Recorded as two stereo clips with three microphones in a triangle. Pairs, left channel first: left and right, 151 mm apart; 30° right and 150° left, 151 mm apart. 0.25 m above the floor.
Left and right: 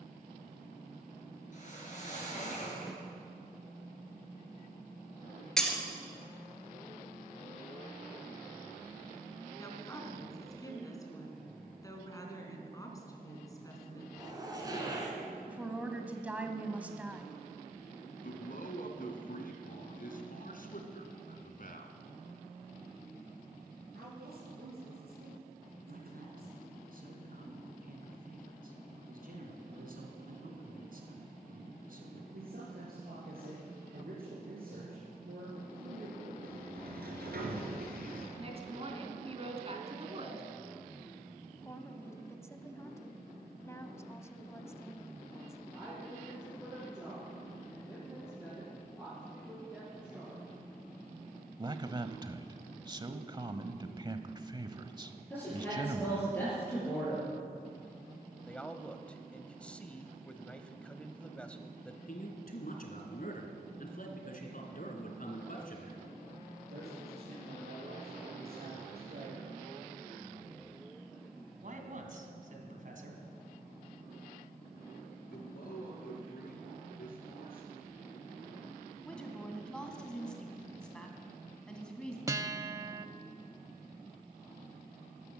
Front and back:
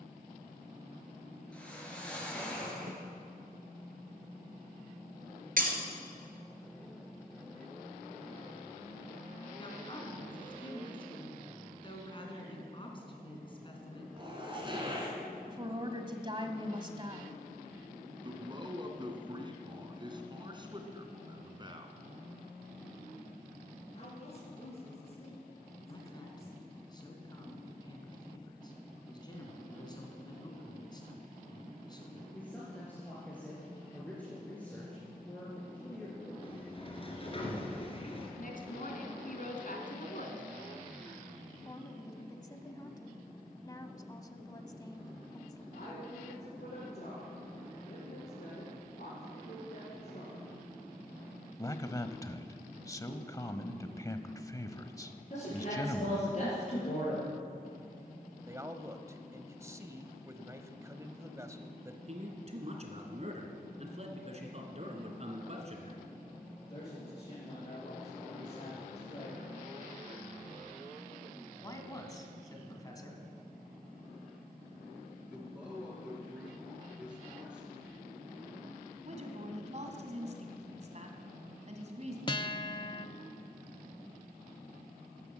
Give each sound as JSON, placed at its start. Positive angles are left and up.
{"t": 1.5, "sound": "a whoosh", "azimuth_deg": 50, "distance_m": 5.0}
{"t": 2.9, "sound": "a snare drum", "azimuth_deg": 180, "distance_m": 1.7}
{"t": 5.6, "sound": "breaking glass", "azimuth_deg": 175, "distance_m": 2.5}
{"t": 9.6, "sound": "a woman speaking", "azimuth_deg": 25, "distance_m": 3.0}
{"t": 14.1, "sound": "a zipper", "azimuth_deg": -155, "distance_m": 3.5}
{"t": 15.5, "sound": "a woman speaking", "azimuth_deg": -165, "distance_m": 1.6}
{"t": 18.2, "sound": "a man speaking", "azimuth_deg": 95, "distance_m": 2.0}
{"t": 23.9, "sound": "a woman speaking", "azimuth_deg": -80, "distance_m": 6.5}
{"t": 25.9, "sound": "a man speaking", "azimuth_deg": -90, "distance_m": 3.0}
{"t": 32.3, "sound": "a man speaking", "azimuth_deg": -110, "distance_m": 3.5}
{"t": 36.4, "sound": "a sliding door", "azimuth_deg": -85, "distance_m": 3.5}
{"t": 38.4, "sound": "a woman speaking", "azimuth_deg": -45, "distance_m": 2.5}
{"t": 41.6, "sound": "a woman speaking", "azimuth_deg": 25, "distance_m": 1.3}
{"t": 45.7, "sound": "a woman speaking", "azimuth_deg": 0, "distance_m": 7.0}
{"t": 51.6, "sound": "a man speaking", "azimuth_deg": -70, "distance_m": 1.0}
{"t": 55.3, "sound": "a woman speaking", "azimuth_deg": 10, "distance_m": 6.5}
{"t": 58.5, "sound": "a man speaking", "azimuth_deg": 155, "distance_m": 0.9}
{"t": 62.1, "sound": "a man speaking", "azimuth_deg": 110, "distance_m": 2.5}
{"t": 66.7, "sound": "a man speaking", "azimuth_deg": -95, "distance_m": 7.5}
{"t": 71.6, "sound": "a man speaking", "azimuth_deg": -90, "distance_m": 2.5}
{"t": 75.3, "sound": "a man speaking", "azimuth_deg": 65, "distance_m": 5.5}
{"t": 79.0, "sound": "a woman speaking", "azimuth_deg": 170, "distance_m": 2.0}
{"t": 82.3, "sound": "a guitar", "azimuth_deg": -45, "distance_m": 0.7}